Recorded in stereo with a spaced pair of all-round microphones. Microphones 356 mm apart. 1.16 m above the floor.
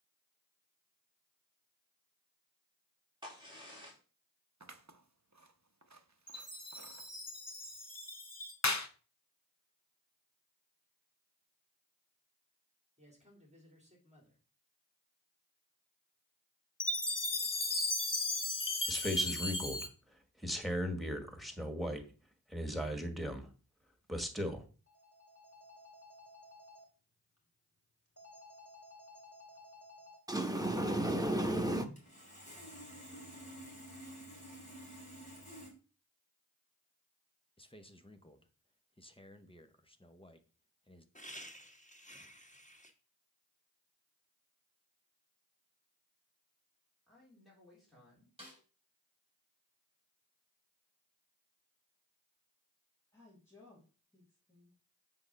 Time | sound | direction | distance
3.2 | a crack | 15° right (ahead or behind) | 3 m
4.6 | scissors | 50° right (ahead or behind) | 0.7 m
6.3 | a chime | 75° left (ahead or behind) | 2.5 m
8.6 | a clap | 50° left (ahead or behind) | 0.8 m
13.0 | a man speaking | 20° right (ahead or behind) | 3 m
16.8 | a chime | 60° left (ahead or behind) | 1.0 m
18.9 | a man speaking | centre (ahead or behind) | 1.4 m
24.9 | a phone ringing | 40° left (ahead or behind) | 2.5 m
30.3 | a sliding door | 10° right (ahead or behind) | 0.8 m
31.9 | sawing | 20° left (ahead or behind) | 3 m
37.6 | a man speaking | 15° left (ahead or behind) | 0.9 m
41.1 | laughter | 20° left (ahead or behind) | 1.4 m
47.1 | a man speaking | centre (ahead or behind) | 3.5 m
48.4 | a snare drum | 15° right (ahead or behind) | 4.5 m
53.1 | a woman speaking | 5° left (ahead or behind) | 3 m